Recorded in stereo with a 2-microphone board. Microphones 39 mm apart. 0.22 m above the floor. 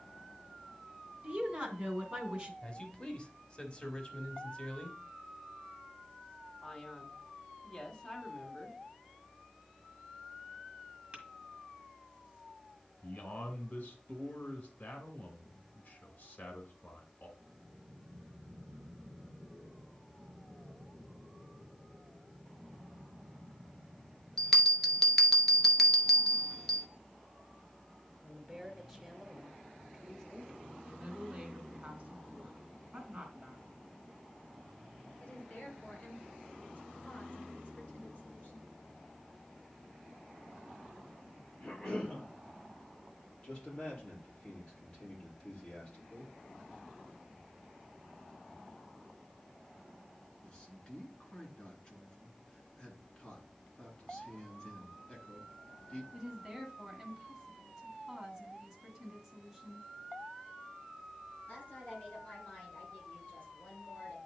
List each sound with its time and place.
1.2 s a woman speaking: 25° right (ahead or behind), 1.5 m
2.6 s a man speaking: 25° left (ahead or behind), 1.1 m
6.6 s a man speaking: 20° left (ahead or behind), 1.0 m
11.1 s tapping: 25° right (ahead or behind), 1.7 m
13.0 s a man speaking: 45° left (ahead or behind), 1.4 m
17.4 s breathing: 25° left (ahead or behind), 5.5 m
24.4 s a bell: 5° left (ahead or behind), 0.9 m
28.2 s a woman speaking: 5° right (ahead or behind), 1.1 m
30.8 s a woman speaking: 30° right (ahead or behind), 2.5 m
35.2 s a woman speaking: 35° left (ahead or behind), 2.5 m
41.6 s a cough: 30° left (ahead or behind), 4.5 m
43.4 s a man speaking: 20° left (ahead or behind), 5 m
50.4 s a man speaking: 20° left (ahead or behind), 2.5 m
56.1 s a woman speaking: 5° right (ahead or behind), 1.6 m
61.5 s a woman speaking: 40° left (ahead or behind), 3.5 m